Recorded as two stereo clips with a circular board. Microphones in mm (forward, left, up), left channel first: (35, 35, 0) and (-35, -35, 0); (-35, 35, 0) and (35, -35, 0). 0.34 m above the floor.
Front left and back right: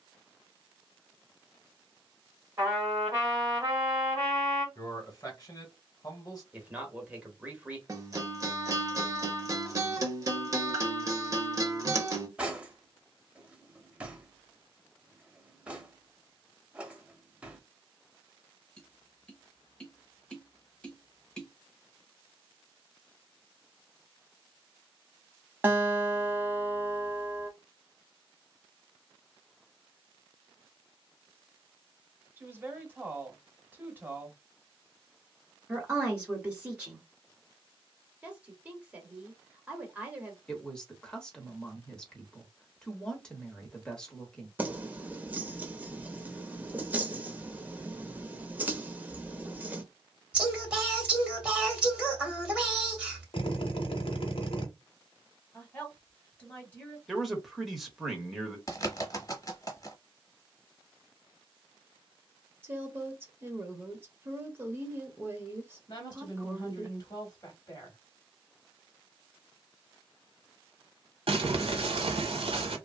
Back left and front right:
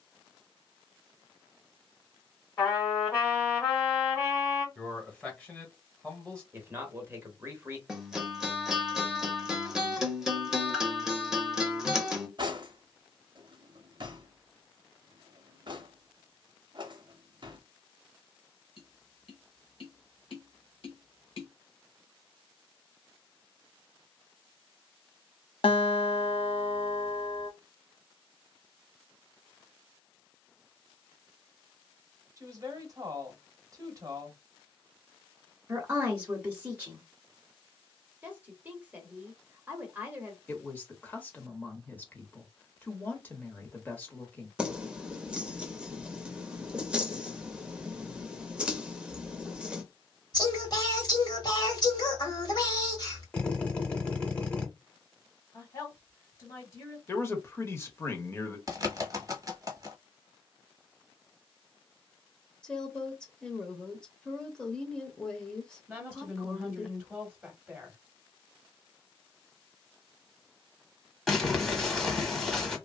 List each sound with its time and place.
2.6 s a trumpet: 175° left, 1.9 m
4.8 s a man speaking: 60° left, 1.4 m
6.5 s a man speaking: 75° right, 1.1 m
7.9 s a guitar: 125° right, 0.8 m
12.4 s cutlery clinking: 60° right, 0.7 m
18.8 s tapping: 125° left, 0.9 m
25.6 s a guitar: 155° left, 1.0 m
32.4 s a woman speaking: 75° right, 1.0 m
35.7 s a woman speaking: 90° right, 0.9 m
38.2 s a woman speaking: 85° right, 1.1 m
40.5 s a woman speaking: 110° left, 0.9 m
44.6 s keys jangling: 105° right, 0.5 m
50.3 s singing: 150° left, 1.7 m
53.3 s a drill: 55° left, 0.8 m
55.5 s a woman speaking: 110° left, 1.4 m
57.1 s a man speaking: 140° left, 0.9 m
58.7 s a bird: straight ahead, 0.9 m
62.6 s a woman speaking: 155° right, 0.9 m
65.9 s a woman speaking: 35° left, 1.2 m
71.3 s crumpling: 140° right, 0.9 m